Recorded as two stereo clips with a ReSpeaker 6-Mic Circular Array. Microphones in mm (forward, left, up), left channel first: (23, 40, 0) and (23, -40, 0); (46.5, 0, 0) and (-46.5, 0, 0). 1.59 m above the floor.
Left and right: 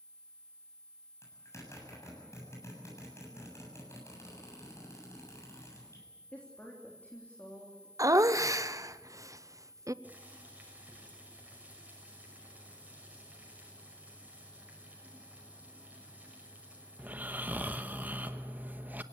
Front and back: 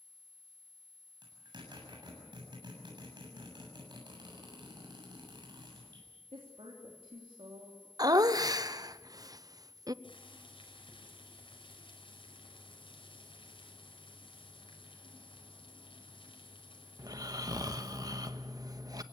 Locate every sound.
1.2 s a zipper: 145° left, 7.5 m
6.3 s a woman speaking: 160° left, 3.5 m
8.0 s laughter: 135° right, 0.8 m
10.0 s boiling: 20° right, 6 m
17.0 s snoring: 150° right, 1.0 m